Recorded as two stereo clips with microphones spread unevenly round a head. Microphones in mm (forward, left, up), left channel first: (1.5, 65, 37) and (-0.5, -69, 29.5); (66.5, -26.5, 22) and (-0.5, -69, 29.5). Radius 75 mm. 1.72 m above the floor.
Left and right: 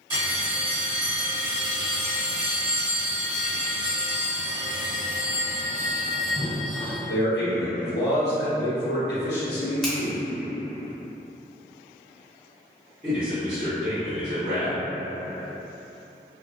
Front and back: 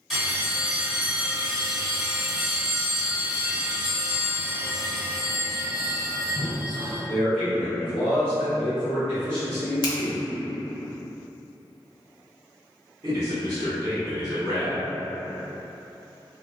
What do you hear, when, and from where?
0.1 s a bell: 60° right, 1.6 m
7.1 s a man speaking: 90° left, 0.9 m
9.8 s a finger snap: 5° left, 0.7 m
13.0 s a man speaking: 145° right, 1.0 m